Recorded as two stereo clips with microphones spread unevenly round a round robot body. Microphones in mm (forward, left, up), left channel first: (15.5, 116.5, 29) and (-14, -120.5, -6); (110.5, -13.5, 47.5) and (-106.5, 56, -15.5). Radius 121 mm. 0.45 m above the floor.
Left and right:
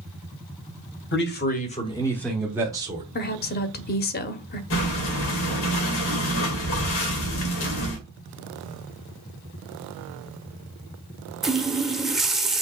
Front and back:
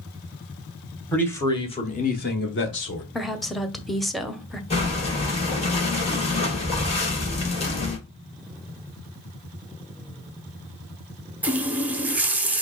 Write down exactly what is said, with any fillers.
pretty free from anything of that sort. Perhaps it ought to be so.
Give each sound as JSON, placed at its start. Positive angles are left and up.
{"t": 1.1, "sound": "a man speaking", "azimuth_deg": 85, "distance_m": 1.3}
{"t": 3.1, "sound": "a woman speaking", "azimuth_deg": 100, "distance_m": 0.8}
{"t": 4.7, "sound": "breathing", "azimuth_deg": 55, "distance_m": 2.5}
{"t": 11.4, "sound": "a running tap", "azimuth_deg": -165, "distance_m": 0.6}